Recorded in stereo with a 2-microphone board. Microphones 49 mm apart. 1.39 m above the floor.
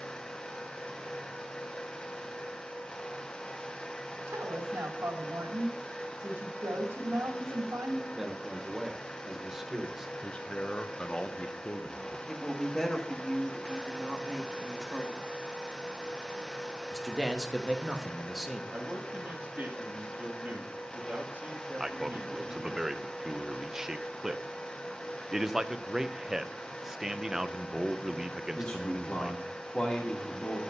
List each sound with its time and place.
4.3 s a woman speaking: 75° right (ahead or behind), 2.5 m
8.1 s a man speaking: 10° right (ahead or behind), 1.0 m
10.2 s a man speaking: 25° left (ahead or behind), 0.6 m
12.3 s a woman speaking: 10° left (ahead or behind), 1.8 m
16.9 s a man speaking: centre (ahead or behind), 1.2 m
18.7 s a man speaking: 40° right (ahead or behind), 2 m
21.8 s a man speaking: 10° right (ahead or behind), 0.6 m
28.6 s a man speaking: 25° left (ahead or behind), 2.5 m